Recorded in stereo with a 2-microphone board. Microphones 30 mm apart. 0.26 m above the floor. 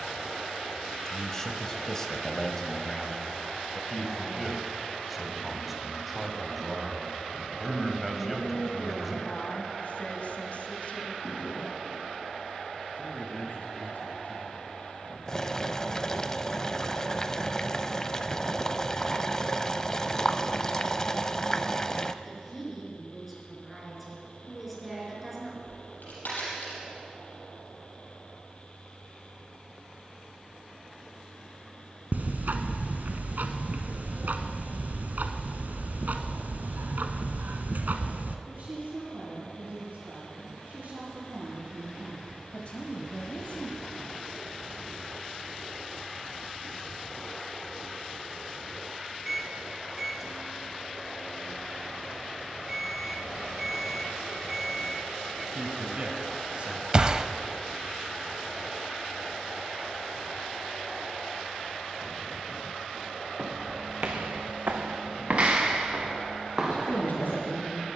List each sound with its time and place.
1.1 s a man speaking: 20° left (ahead or behind), 1.2 m
3.9 s a man speaking: centre (ahead or behind), 1.6 m
8.2 s a woman speaking: 50° left (ahead or behind), 1.8 m
11.2 s a drawer: 60° left (ahead or behind), 2.5 m
13.0 s a man speaking: 60° left (ahead or behind), 4.5 m
15.3 s boiling: 20° left (ahead or behind), 0.5 m
22.2 s a woman speaking: centre (ahead or behind), 4.5 m
25.7 s a crack: 80° left, 5.5 m
32.1 s ticking: 70° right (ahead or behind), 1.0 m
38.5 s a woman speaking: 70° right (ahead or behind), 5 m
42.5 s a woman speaking: 45° left (ahead or behind), 1.3 m
49.2 s a microwave: 5° right (ahead or behind), 0.9 m
55.5 s a man speaking: 40° right (ahead or behind), 1.4 m
56.9 s a gunshot: 30° right (ahead or behind), 0.5 m
63.4 s footsteps: 35° right (ahead or behind), 1.9 m; by 67.3 s 20° right (ahead or behind), 4.5 m
66.7 s a woman speaking: 70° left (ahead or behind), 4.5 m